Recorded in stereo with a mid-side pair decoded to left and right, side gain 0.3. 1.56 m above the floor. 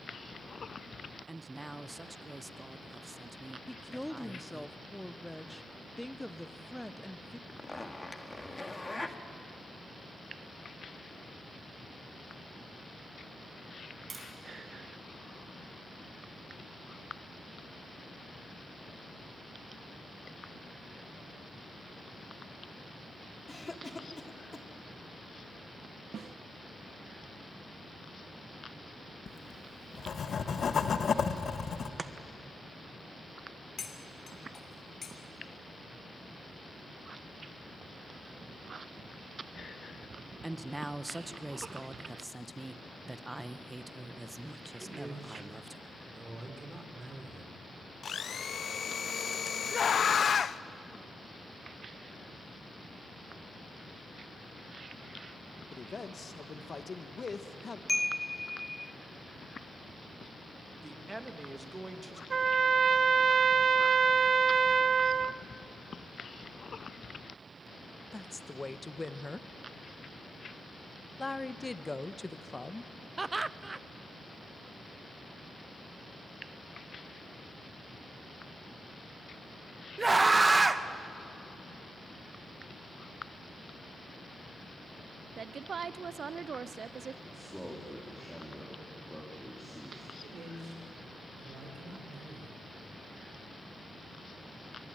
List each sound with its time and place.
1.3 s a woman speaking: 25° right, 0.8 m
3.7 s a woman speaking: 5° left, 1.0 m
7.5 s a zipper: 20° left, 1.9 m
14.1 s tapping: 55° right, 5 m
23.5 s a cough: 25° left, 3.5 m
26.1 s a snare drum: 70° right, 0.6 m
29.3 s writing: 65° left, 1.5 m
32.0 s chopping: 40° right, 1.2 m
33.8 s cutlery clinking: 55° left, 3 m
40.4 s a woman speaking: 20° right, 1.3 m
44.8 s a man speaking: 30° right, 4.5 m
48.0 s a blender: 65° left, 0.6 m
49.7 s a scream: 60° left, 0.9 m
55.7 s a man speaking: 45° left, 1.4 m
57.9 s a chime: 20° left, 0.6 m
60.8 s a man speaking: 25° right, 2.5 m
62.3 s a trumpet: 55° right, 0.6 m
68.1 s a woman speaking: 25° left, 1.2 m
73.2 s laughter: 35° right, 0.6 m
80.0 s a scream: 35° right, 1.9 m
85.4 s a woman speaking: 65° right, 0.6 m
87.2 s a man speaking: straight ahead, 4.5 m
90.2 s a man speaking: 70° right, 6.5 m